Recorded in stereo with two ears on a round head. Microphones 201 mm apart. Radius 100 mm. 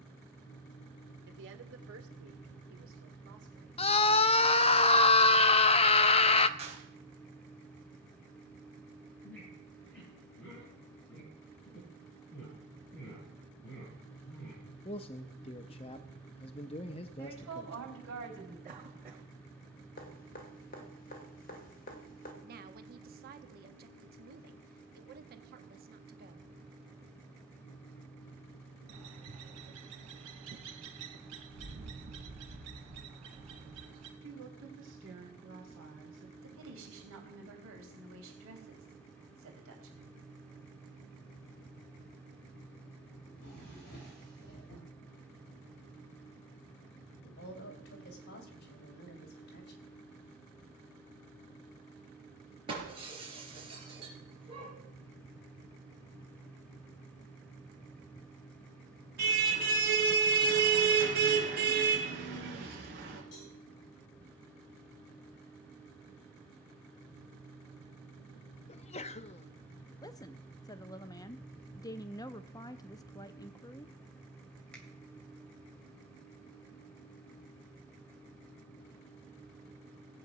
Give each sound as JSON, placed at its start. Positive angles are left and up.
{"t": 1.3, "sound": "a woman speaking", "side_deg": -50, "distance_m": 1.8}
{"t": 3.8, "sound": "a scream", "side_deg": 25, "distance_m": 0.6}
{"t": 6.6, "sound": "a clap", "side_deg": -30, "distance_m": 4.5}
{"t": 9.2, "sound": "a squeak", "side_deg": 10, "distance_m": 7.5}
{"t": 14.8, "sound": "a man speaking", "side_deg": 25, "distance_m": 0.6}
{"t": 17.2, "sound": "a woman speaking", "side_deg": -55, "distance_m": 5.0}
{"t": 18.6, "sound": "a cough", "side_deg": -30, "distance_m": 1.6}
{"t": 20.0, "sound": "dripping", "side_deg": 40, "distance_m": 2.0}
{"t": 22.4, "sound": "a woman speaking", "side_deg": -45, "distance_m": 0.9}
{"t": 28.9, "sound": "a bird", "side_deg": -80, "distance_m": 2.0}
{"t": 34.2, "sound": "a woman speaking", "side_deg": -60, "distance_m": 2.0}
{"t": 36.4, "sound": "a woman speaking", "side_deg": -65, "distance_m": 3.5}
{"t": 43.2, "sound": "a drawer", "side_deg": 50, "distance_m": 10.0}
{"t": 47.2, "sound": "a woman speaking", "side_deg": 50, "distance_m": 3.0}
{"t": 52.7, "sound": "breaking glass", "side_deg": -25, "distance_m": 4.0}
{"t": 59.2, "sound": "a car horn", "side_deg": -45, "distance_m": 3.5}
{"t": 63.3, "sound": "a cowbell", "side_deg": 35, "distance_m": 8.0}
{"t": 68.7, "sound": "a sneeze", "side_deg": 30, "distance_m": 0.6}
{"t": 70.0, "sound": "a woman speaking", "side_deg": 15, "distance_m": 0.5}
{"t": 74.7, "sound": "a finger snap", "side_deg": 5, "distance_m": 2.0}